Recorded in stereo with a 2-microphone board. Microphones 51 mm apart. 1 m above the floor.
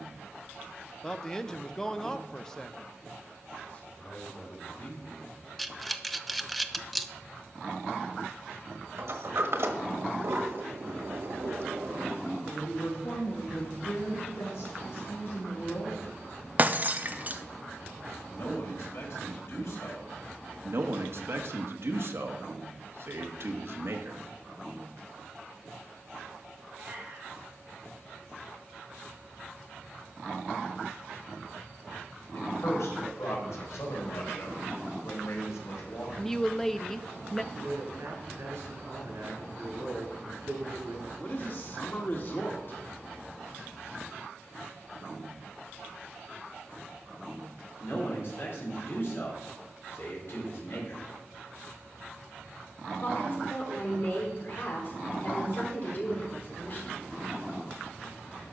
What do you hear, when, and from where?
1.0 s a man speaking: 10° left (ahead or behind), 0.6 m
3.7 s a man speaking: 50° left (ahead or behind), 2.5 m
5.6 s breathing: centre (ahead or behind), 0.6 m
9.0 s a sliding door: 60° right (ahead or behind), 1.2 m
12.2 s a woman speaking: 70° left (ahead or behind), 3 m
16.6 s breaking glass: 35° right (ahead or behind), 0.7 m
18.3 s a man speaking: 75° left (ahead or behind), 4 m
20.6 s a man speaking: 60° right (ahead or behind), 1.5 m
26.8 s a cat meowing: 25° right (ahead or behind), 5.5 m
32.3 s a man speaking: 70° left (ahead or behind), 4 m
36.2 s a woman speaking: 10° left (ahead or behind), 0.5 m
37.5 s a man speaking: 70° right (ahead or behind), 5.5 m
41.2 s a man speaking: 45° left (ahead or behind), 1.6 m
47.8 s a man speaking: 50° left (ahead or behind), 3.5 m
53.0 s a woman speaking: 40° left (ahead or behind), 3.5 m